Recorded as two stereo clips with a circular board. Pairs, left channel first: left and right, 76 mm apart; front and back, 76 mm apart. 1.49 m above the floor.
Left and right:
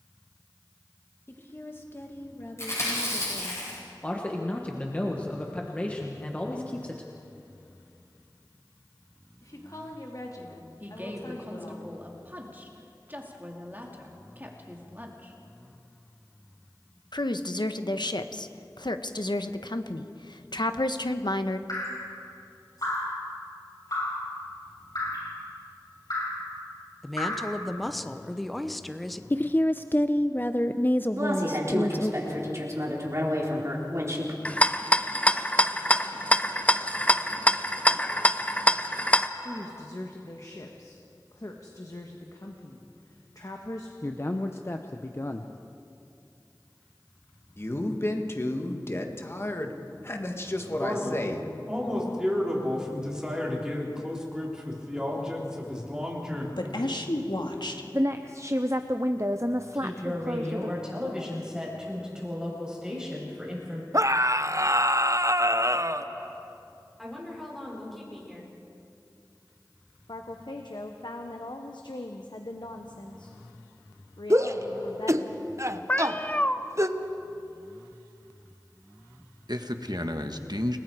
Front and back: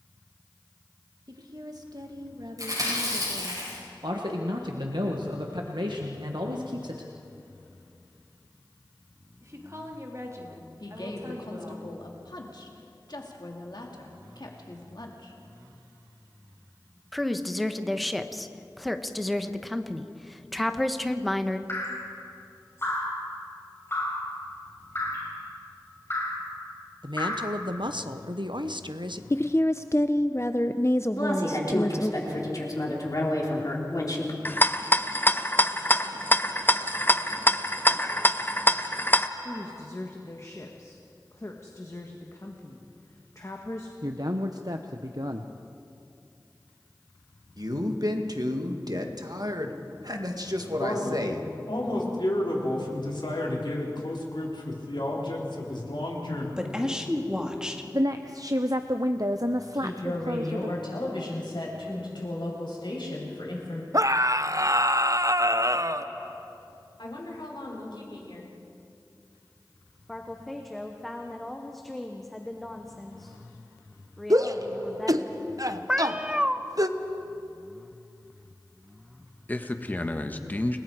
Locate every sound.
1.3 s a woman speaking: 150° left, 2.5 m
2.6 s chewing: 145° left, 9 m
4.0 s a man speaking: 165° left, 1.4 m
9.4 s a woman speaking: 130° left, 3 m
10.8 s a woman speaking: 25° right, 2.5 m
17.1 s a woman speaking: 90° left, 1.0 m
21.7 s dripping: 55° left, 8 m
27.0 s a woman speaking: straight behind, 0.9 m
29.3 s a woman speaking: 40° left, 0.5 m
31.2 s a woman speaking: 40° right, 4 m
34.5 s a rattle: 35° left, 0.7 m
39.4 s a woman speaking: 50° left, 1.5 m
44.0 s a man speaking: 145° left, 0.8 m
47.6 s a man speaking: 150° left, 1.8 m
50.8 s a man speaking: 10° right, 4.5 m
56.6 s a woman speaking: 100° left, 2 m
57.9 s a woman speaking: 140° right, 0.6 m
59.7 s a woman speaking: 10° right, 8 m
63.9 s a scream: 135° right, 0.7 m
67.0 s a woman speaking: straight ahead, 6 m
70.1 s a woman speaking: 90° left, 1.2 m
74.3 s a shout: 140° right, 1.0 m
75.9 s a cat meowing: 120° left, 0.7 m
79.5 s a man speaking: 65° right, 1.3 m